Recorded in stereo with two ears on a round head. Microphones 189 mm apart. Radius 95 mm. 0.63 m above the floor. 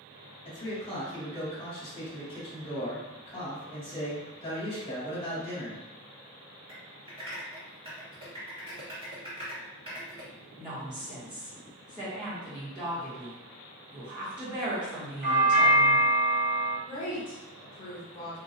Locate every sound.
0.5 s a man speaking: 25° left (ahead or behind), 1.3 m
6.7 s typing on a keyboard: 25° right (ahead or behind), 1.4 m
10.6 s a woman speaking: 20° right (ahead or behind), 1.0 m
15.2 s a doorbell: 25° right (ahead or behind), 1.7 m
16.9 s a woman speaking: 20° left (ahead or behind), 0.8 m